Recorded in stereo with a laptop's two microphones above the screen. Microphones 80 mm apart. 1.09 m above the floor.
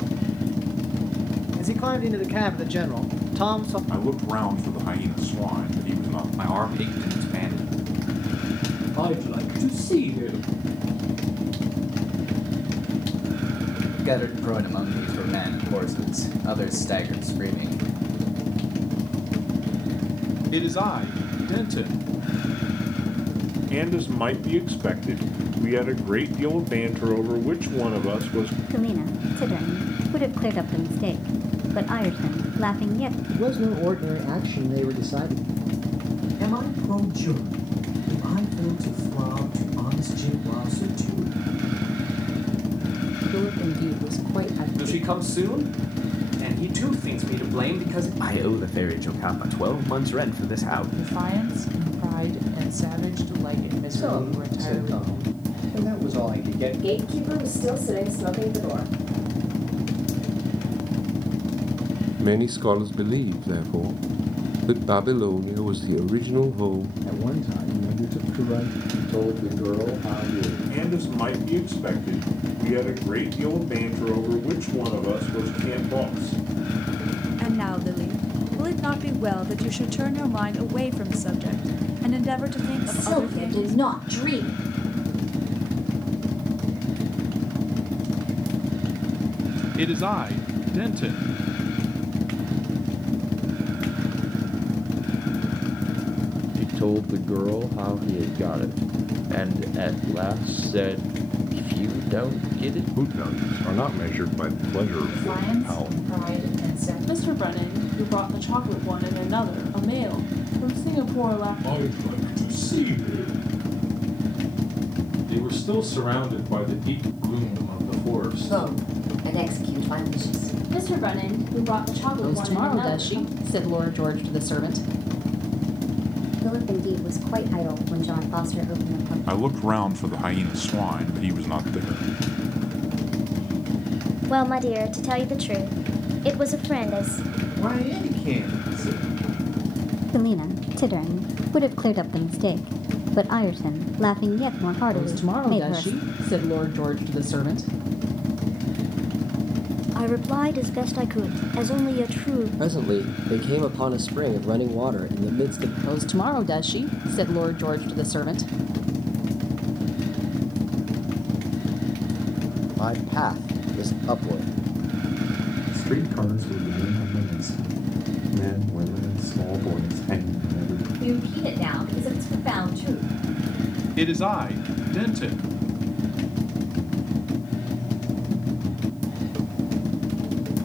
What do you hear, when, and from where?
1.6 s a man speaking: 35° left (ahead or behind), 1.5 m; by 3.8 s 25° right (ahead or behind), 1.2 m
3.9 s a man speaking: 25° left (ahead or behind), 1.3 m
6.4 s a man speaking: 25° right (ahead or behind), 1.3 m
9.0 s a man speaking: 55° left (ahead or behind), 2 m
14.1 s a man speaking: 40° left (ahead or behind), 1.8 m
20.5 s a man speaking: 55° left (ahead or behind), 1.4 m
23.7 s a man speaking: 15° right (ahead or behind), 1.2 m
28.7 s a woman speaking: 15° left (ahead or behind), 0.9 m
33.3 s a man speaking: 65° right (ahead or behind), 0.8 m
36.4 s a man speaking: 50° left (ahead or behind), 4 m
43.3 s a woman speaking: 65° left (ahead or behind), 1.6 m
44.8 s a man speaking: 40° right (ahead or behind), 2.5 m
48.2 s a man speaking: 50° left (ahead or behind), 0.9 m
51.0 s a woman speaking: 45° right (ahead or behind), 1.0 m
53.9 s a man speaking: 50° right (ahead or behind), 2.5 m
56.8 s a woman speaking: 15° right (ahead or behind), 2.5 m
62.2 s a man speaking: 65° right (ahead or behind), 0.6 m
67.0 s a man speaking: 50° left (ahead or behind), 1.1 m
68.9 s a man speaking: 5° left (ahead or behind), 2.5 m
70.7 s a man speaking: 30° left (ahead or behind), 2.5 m
77.4 s a woman speaking: 5° left (ahead or behind), 1.0 m
82.9 s a woman speaking: 80° left, 5.5 m
89.8 s a man speaking: 15° right (ahead or behind), 0.5 m
96.6 s a man speaking: 20° right (ahead or behind), 0.6 m
103.0 s a man speaking: 20° left (ahead or behind), 0.6 m
105.1 s a woman speaking: 30° left (ahead or behind), 5.5 m
107.1 s a woman speaking: 65° left (ahead or behind), 1.8 m
111.6 s a man speaking: 75° left (ahead or behind), 5 m
115.3 s a man speaking: 75° left (ahead or behind), 2.5 m
118.5 s a woman speaking: 80° left, 5.5 m
120.7 s a woman speaking: 65° left (ahead or behind), 4.5 m
122.2 s a woman speaking: 65° left (ahead or behind), 1.5 m
126.4 s a woman speaking: 35° left (ahead or behind), 1.4 m
129.3 s a man speaking: centre (ahead or behind), 0.7 m
134.3 s a woman speaking: 10° right (ahead or behind), 0.6 m
137.6 s a man speaking: 5° left (ahead or behind), 1.5 m
140.1 s a woman speaking: 55° left (ahead or behind), 0.7 m
144.9 s a woman speaking: 55° left (ahead or behind), 0.7 m
149.9 s a woman speaking: 15° right (ahead or behind), 0.5 m
152.6 s a man speaking: 70° right (ahead or behind), 0.7 m
155.8 s a woman speaking: 65° left (ahead or behind), 0.5 m
162.8 s a man speaking: 55° left (ahead or behind), 0.7 m
165.7 s a man speaking: 30° left (ahead or behind), 3 m
171.0 s a woman speaking: 25° left (ahead or behind), 5 m
174.0 s a man speaking: 10° left (ahead or behind), 1.6 m